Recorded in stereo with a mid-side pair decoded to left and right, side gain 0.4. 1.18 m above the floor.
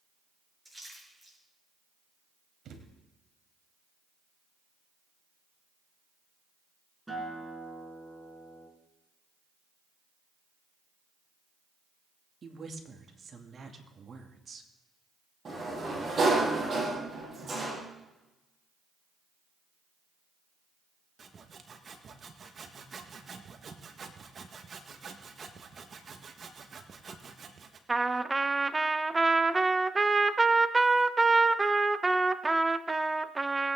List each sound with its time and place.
0.7 s a splash: 5° right, 7.5 m
2.6 s a thud: 70° right, 2.5 m
7.1 s a guitar: 10° right, 5 m
12.4 s a woman speaking: 45° right, 2.5 m
15.4 s a sliding door: 40° right, 8.5 m
21.2 s sawing: 45° right, 1.6 m
27.9 s a trumpet: 15° right, 0.8 m